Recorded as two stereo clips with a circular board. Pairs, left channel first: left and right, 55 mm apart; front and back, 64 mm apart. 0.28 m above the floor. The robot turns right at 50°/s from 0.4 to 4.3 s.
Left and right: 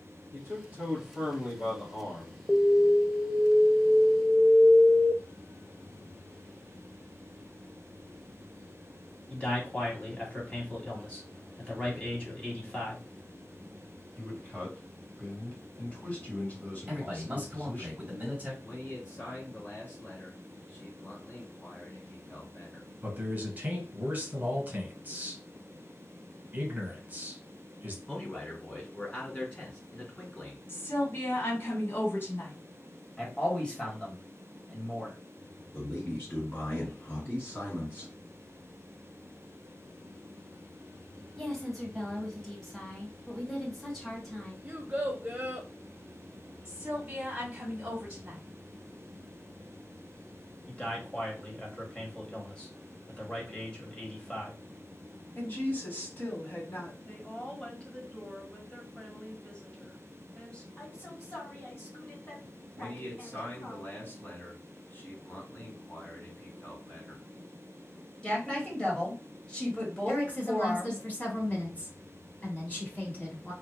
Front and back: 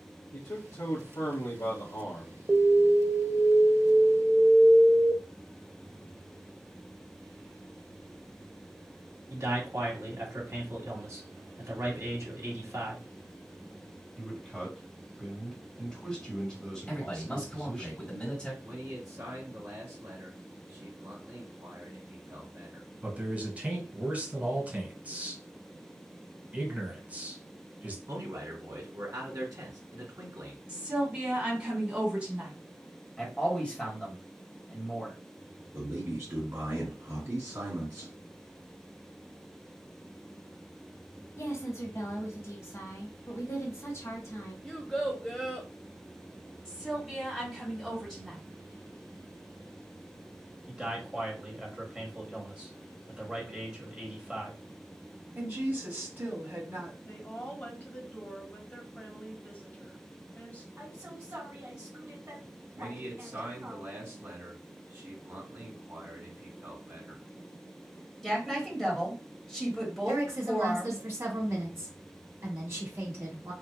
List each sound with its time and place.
0.3 s a man speaking: 55° right, 2.5 m; by 2.4 s 45° left, 2.5 m
2.5 s an alarm: 155° left, 0.6 m; by 5.1 s 110° right, 0.6 m
9.3 s a man speaking: 145° left, 1.9 m
14.2 s a man speaking: 65° left, 1.7 m
16.9 s a man speaking: 60° right, 1.8 m
18.6 s a man speaking: 145° left, 2.5 m
23.0 s a man speaking: 125° right, 1.2 m
28.1 s a man speaking: 150° left, 2.5 m
30.7 s a woman speaking: 120° left, 2 m
33.2 s a man speaking: 50° left, 1.3 m
35.7 s a man speaking: 140° left, 2.5 m
41.4 s a woman speaking: straight ahead, 1.2 m
44.6 s a child speaking: 70° right, 0.6 m
46.6 s a woman speaking: 75° right, 1.1 m
50.7 s a man speaking: 120° left, 1.5 m
55.4 s a woman speaking: 130° left, 1.8 m
57.0 s a woman speaking: 40° left, 1.2 m
60.8 s a woman speaking: 135° left, 2.5 m
62.8 s a man speaking: 135° left, 1.9 m
68.2 s a woman speaking: 75° left, 1.4 m
70.1 s a woman speaking: 140° left, 2.5 m